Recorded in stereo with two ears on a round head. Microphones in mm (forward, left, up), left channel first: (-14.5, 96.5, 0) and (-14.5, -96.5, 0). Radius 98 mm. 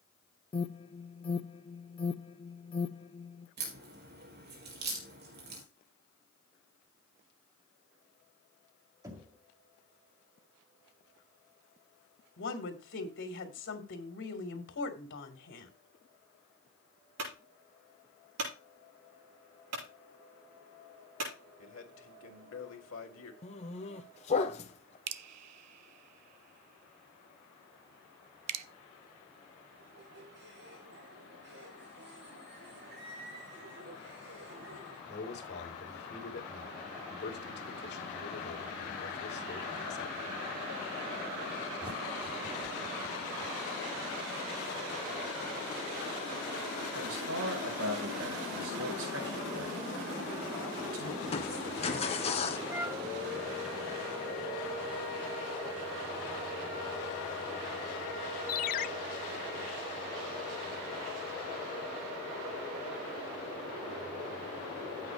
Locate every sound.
0.5 s an alarm: 25° left (ahead or behind), 0.7 m
3.6 s a crack: 50° right (ahead or behind), 3.5 m
9.0 s knocking: 15° right (ahead or behind), 2 m
12.4 s a woman speaking: 60° left (ahead or behind), 2.5 m
17.2 s a clunk: 80° right, 6 m
21.6 s a man speaking: 65° left (ahead or behind), 2.5 m
23.4 s a dog barking: 30° left (ahead or behind), 0.9 m
25.1 s dripping: 85° right, 0.7 m
29.8 s a squeak: 55° right (ahead or behind), 3 m
35.1 s a man speaking: 50° left (ahead or behind), 2.5 m
41.8 s a bird: 5° right (ahead or behind), 7 m
47.0 s a man speaking: 80° right, 5.5 m
51.2 s crushing: 30° left (ahead or behind), 1.5 m
52.7 s a flute: 10° right (ahead or behind), 0.8 m
58.5 s a ringtone: 45° left (ahead or behind), 0.5 m